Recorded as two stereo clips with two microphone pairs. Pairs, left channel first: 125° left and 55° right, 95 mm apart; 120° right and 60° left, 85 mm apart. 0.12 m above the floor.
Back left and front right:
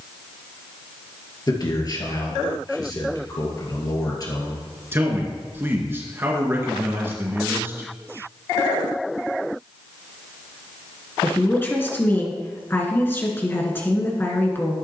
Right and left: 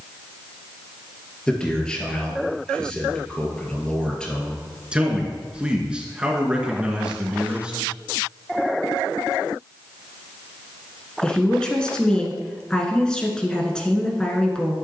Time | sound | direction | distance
1.5 | a man speaking | 160° left | 2.5 m
4.9 | a man speaking | 10° right | 1.8 m
11.2 | a woman speaking | 170° left | 1.5 m